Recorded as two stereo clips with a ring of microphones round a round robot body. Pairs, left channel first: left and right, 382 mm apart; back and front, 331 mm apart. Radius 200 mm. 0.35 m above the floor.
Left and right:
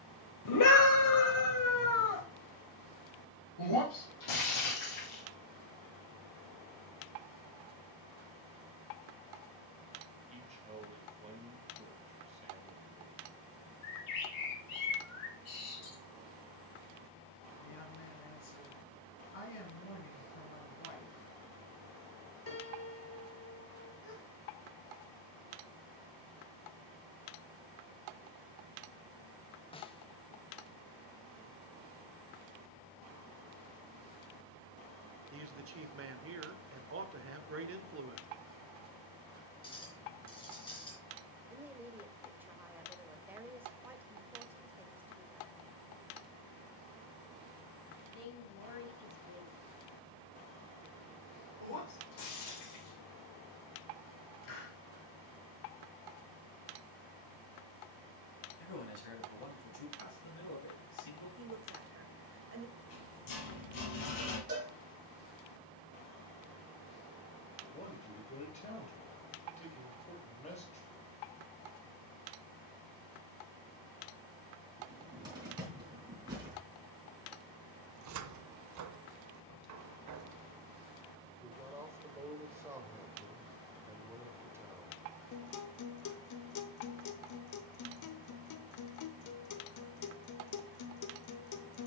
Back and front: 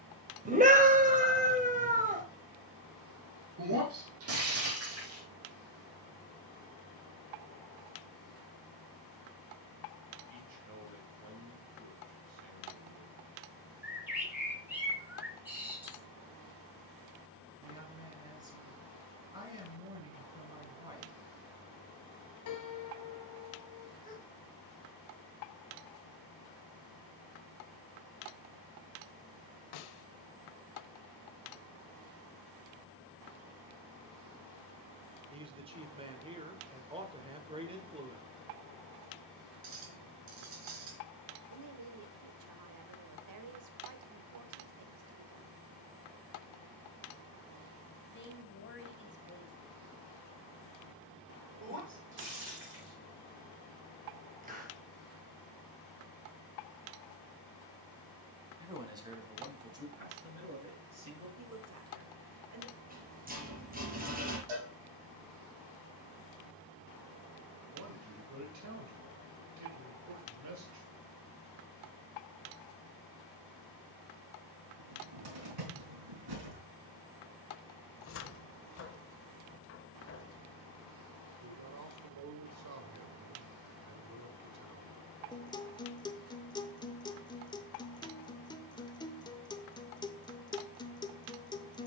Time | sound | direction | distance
0.5 | a scream | 65° left | 2.5 m
3.6 | breaking glass | 50° left | 4.5 m
10.3 | a man speaking | 20° right | 3 m
13.8 | a bird | 85° left | 4 m
17.6 | a woman speaking | 80° left | 5.5 m
22.5 | a piano | 150° left | 1.7 m
24.0 | a gasp | 115° left | 5 m
29.7 | a snare drum | 165° left | 0.6 m
35.3 | a man speaking | 65° right | 1.4 m
39.6 | a clink | 10° left | 3.5 m
41.5 | a woman speaking | 5° right | 1.3 m
48.1 | a woman speaking | 125° left | 2 m
51.6 | breaking glass | 55° left | 6 m
54.4 | a hiss | 65° left | 3 m
58.6 | a man speaking | 80° left | 3.5 m
60.0 | a man speaking | 55° left | 5.5 m
61.4 | a woman speaking | 35° right | 1.6 m
62.8 | a rattle | 65° left | 5 m
64.5 | a cowbell | 20° right | 5 m
67.6 | a man speaking | 20° left | 2.5 m
74.8 | a cupboard door | 10° right | 4.5 m
77.9 | a cupboard door | 130° right | 0.8 m
81.4 | a man speaking | 10° right | 2 m
85.3 | a guitar | 105° left | 0.9 m